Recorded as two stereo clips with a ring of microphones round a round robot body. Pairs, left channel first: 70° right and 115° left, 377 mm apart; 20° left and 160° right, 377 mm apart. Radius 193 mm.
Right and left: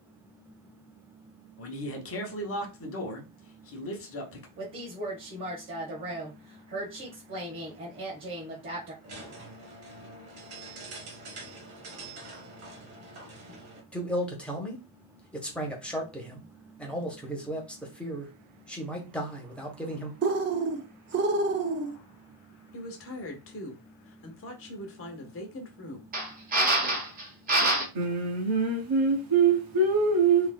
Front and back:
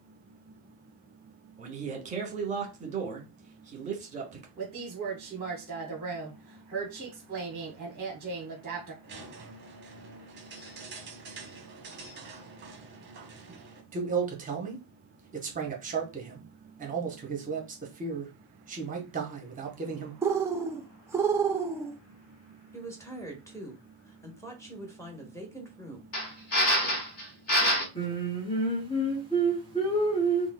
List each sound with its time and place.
1.6 s a man speaking: 95° right, 1.0 m
4.6 s a woman speaking: 150° left, 1.1 m
9.0 s a squeak: 150° left, 1.1 m
13.9 s a man speaking: 150° right, 0.8 m
20.2 s a bird: 125° left, 0.6 m
22.7 s a woman speaking: 55° right, 0.9 m
26.1 s a drill: 55° left, 1.1 m
27.9 s singing: 100° left, 1.3 m